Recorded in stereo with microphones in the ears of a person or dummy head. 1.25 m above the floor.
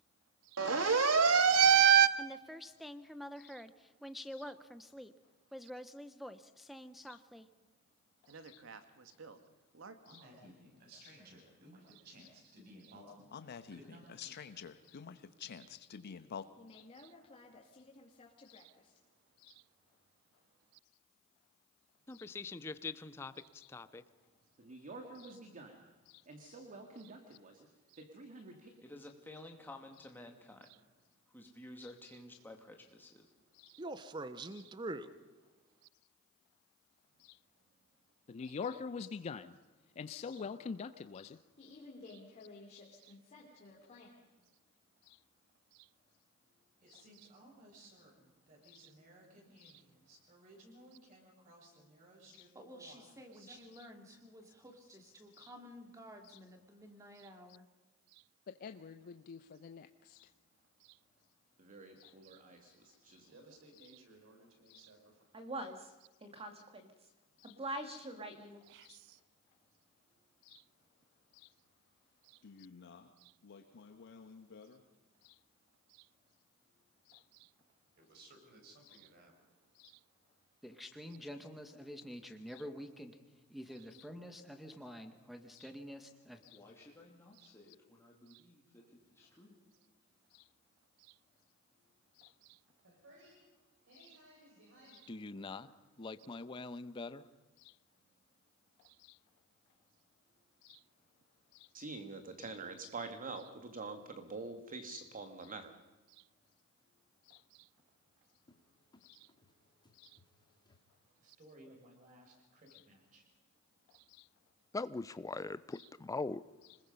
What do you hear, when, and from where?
0.6 s a siren: 80° right, 2 m; by 2.1 s 45° right (ahead or behind), 0.7 m
2.2 s a woman speaking: centre (ahead or behind), 0.9 m
8.3 s a man speaking: 75° right (ahead or behind), 1.7 m
10.1 s a man speaking: 55° right (ahead or behind), 8 m
13.3 s a man speaking: 55° left (ahead or behind), 1.1 m
16.6 s a woman speaking: 35° left (ahead or behind), 2 m
22.1 s a man speaking: 15° left (ahead or behind), 0.8 m
24.6 s a man speaking: 45° right (ahead or behind), 1.9 m
28.8 s a man speaking: 5° left (ahead or behind), 2 m
33.8 s a man speaking: 20° right (ahead or behind), 0.9 m
38.3 s a man speaking: 40° left (ahead or behind), 0.7 m
41.6 s a woman speaking: 35° left (ahead or behind), 3 m
46.8 s a woman speaking: 40° right (ahead or behind), 8.5 m
52.5 s a woman speaking: 15° right (ahead or behind), 2.5 m
58.5 s a woman speaking: 55° left (ahead or behind), 0.7 m
61.6 s a man speaking: 45° right (ahead or behind), 2 m
63.2 s a man speaking: 80° right, 5 m
65.3 s a woman speaking: 30° right (ahead or behind), 2 m
68.7 s whispering: 70° right (ahead or behind), 0.6 m
72.4 s a man speaking: 60° left (ahead or behind), 1.3 m
78.0 s a man speaking: 55° right (ahead or behind), 5 m
80.6 s a man speaking: centre (ahead or behind), 1.9 m
86.5 s a man speaking: 10° left (ahead or behind), 2.5 m
92.8 s a woman speaking: 75° right (ahead or behind), 6.5 m
95.1 s a man speaking: 30° left (ahead or behind), 0.8 m
101.8 s a man speaking: 45° right (ahead or behind), 1.9 m
108.5 s a cupboard door: 20° left (ahead or behind), 1.7 m
111.2 s a man speaking: 45° right (ahead or behind), 6 m
114.7 s a man speaking: 15° left (ahead or behind), 0.5 m